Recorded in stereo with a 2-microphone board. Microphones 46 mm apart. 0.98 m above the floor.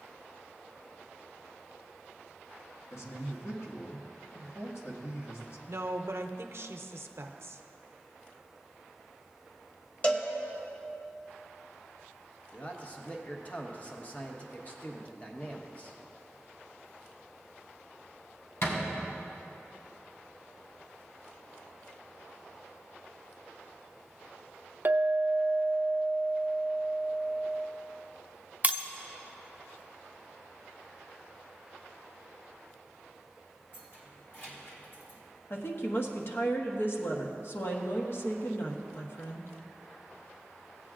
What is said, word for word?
As an individual, he hopes that he has... No, but I think she suspects. You ought to submit your tongue to some scientific student of dynamics. I think you must be tired of this letter, so I'm going to say goodnight, my friend.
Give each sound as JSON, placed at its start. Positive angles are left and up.
{"t": 2.9, "sound": "a man speaking", "side_deg": 65, "distance_m": 1.5}
{"t": 5.7, "sound": "a woman speaking", "side_deg": -65, "distance_m": 0.7}
{"t": 10.0, "sound": "a cowbell", "side_deg": 30, "distance_m": 1.3}
{"t": 12.5, "sound": "a man speaking", "side_deg": 30, "distance_m": 1.1}
{"t": 18.6, "sound": "a thud", "side_deg": 65, "distance_m": 3.0}
{"t": 24.9, "sound": "a clink", "side_deg": -45, "distance_m": 0.5}
{"t": 28.6, "sound": "breaking glass", "side_deg": -35, "distance_m": 0.7}
{"t": 33.7, "sound": "keys jangling", "side_deg": 50, "distance_m": 3.0}
{"t": 35.5, "sound": "a woman speaking", "side_deg": 55, "distance_m": 1.0}